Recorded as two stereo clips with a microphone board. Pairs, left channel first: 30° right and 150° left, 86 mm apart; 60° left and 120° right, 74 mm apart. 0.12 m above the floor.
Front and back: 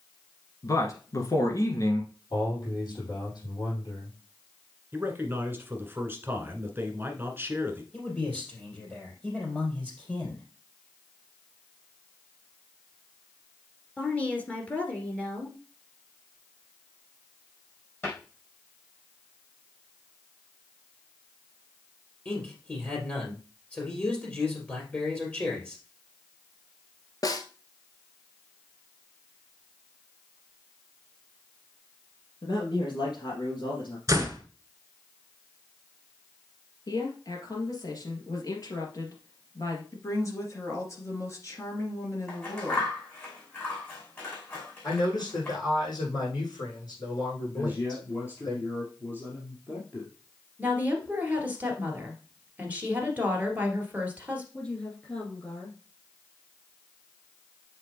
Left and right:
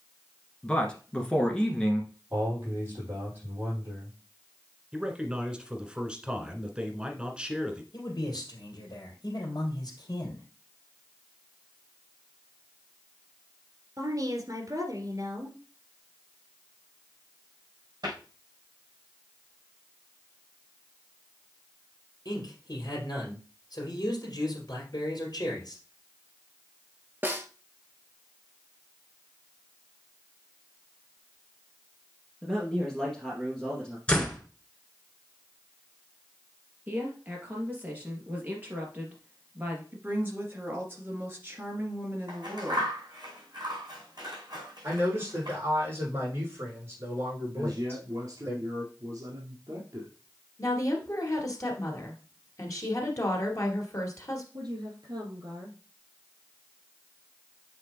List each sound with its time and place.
0.6 s a man speaking: 15° right, 1.4 m
2.3 s a man speaking: 65° right, 5 m
4.9 s a man speaking: 175° left, 1.2 m
7.9 s a man speaking: 35° left, 3 m
14.0 s a woman speaking: 100° right, 1.9 m
18.0 s a cupboard door: 90° right, 4 m
22.2 s a man speaking: 40° left, 3 m
27.2 s a snare drum: 60° right, 1.1 m
32.4 s a man speaking: 35° right, 2.5 m
34.1 s a door slam: 125° left, 1.4 m
36.9 s a woman speaking: 55° right, 2.5 m
39.9 s a woman speaking: 65° right, 2.5 m
42.3 s scissors: 95° right, 4.5 m
44.8 s a man speaking: 65° right, 5 m
47.5 s a man speaking: 85° right, 2 m
50.6 s a woman speaking: 85° left, 2 m
54.5 s a woman speaking: 100° right, 4 m